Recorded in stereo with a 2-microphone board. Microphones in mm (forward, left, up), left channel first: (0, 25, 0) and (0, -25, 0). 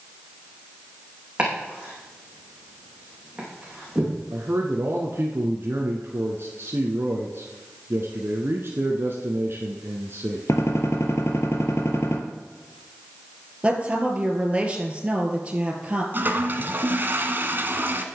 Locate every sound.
1.4 s chopping: 25° right (ahead or behind), 6.5 m
4.3 s a man speaking: 55° right (ahead or behind), 1.8 m
10.5 s a gunshot: 75° left (ahead or behind), 2.5 m
13.6 s a woman speaking: 25° right (ahead or behind), 3 m
16.1 s a toilet flushing: 45° right (ahead or behind), 1.3 m